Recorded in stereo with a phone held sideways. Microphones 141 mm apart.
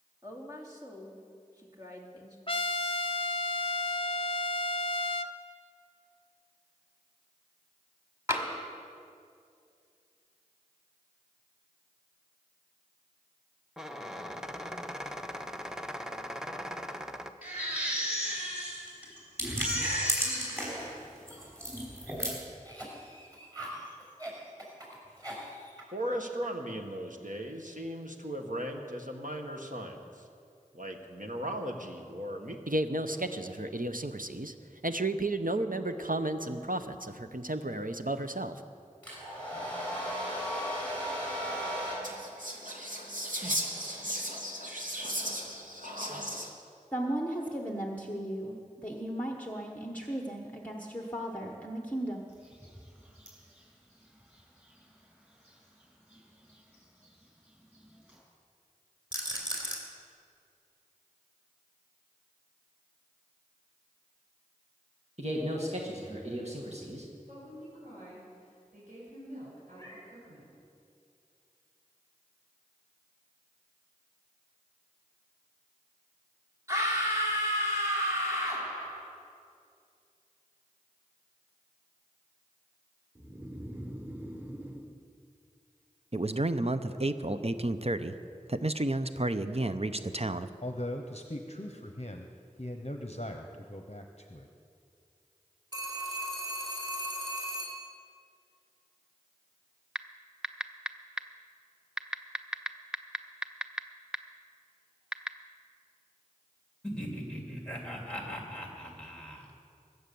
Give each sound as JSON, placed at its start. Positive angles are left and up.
{"t": 0.2, "sound": "a woman speaking", "side_deg": -25, "distance_m": 2.5}
{"t": 2.5, "sound": "a trumpet", "side_deg": 35, "distance_m": 0.7}
{"t": 8.3, "sound": "tapping", "side_deg": -20, "distance_m": 1.8}
{"t": 13.8, "sound": "a squeak", "side_deg": -5, "distance_m": 0.6}
{"t": 17.4, "sound": "a baby crying", "side_deg": -10, "distance_m": 4.5}
{"t": 19.4, "sound": "crushing", "side_deg": -20, "distance_m": 4.5}
{"t": 22.6, "sound": "a cough", "side_deg": -25, "distance_m": 6.0}
{"t": 25.9, "sound": "a man speaking", "side_deg": -70, "distance_m": 1.5}
{"t": 32.7, "sound": "a man speaking", "side_deg": -80, "distance_m": 0.7}
{"t": 39.0, "sound": "a hair dryer", "side_deg": 10, "distance_m": 7.0}
{"t": 42.0, "sound": "whispering", "side_deg": -70, "distance_m": 2.5}
{"t": 46.9, "sound": "a woman speaking", "side_deg": 10, "distance_m": 1.2}
{"t": 52.3, "sound": "a bird", "side_deg": -15, "distance_m": 6.0}
{"t": 59.1, "sound": "a rattle", "side_deg": -30, "distance_m": 3.0}
{"t": 65.2, "sound": "a man speaking", "side_deg": -50, "distance_m": 1.6}
{"t": 67.3, "sound": "a woman speaking", "side_deg": -65, "distance_m": 6.0}
{"t": 69.7, "sound": "a cat meowing", "side_deg": -40, "distance_m": 4.5}
{"t": 76.7, "sound": "a scream", "side_deg": -20, "distance_m": 4.5}
{"t": 83.2, "sound": "snoring", "side_deg": -15, "distance_m": 1.2}
{"t": 86.1, "sound": "a man speaking", "side_deg": -45, "distance_m": 0.6}
{"t": 90.6, "sound": "a man speaking", "side_deg": 50, "distance_m": 0.8}
{"t": 95.7, "sound": "a phone ringing", "side_deg": -30, "distance_m": 4.0}
{"t": 100.0, "sound": "typing on a keyboard", "side_deg": -5, "distance_m": 0.5}
{"t": 106.8, "sound": "laughter", "side_deg": 10, "distance_m": 2.5}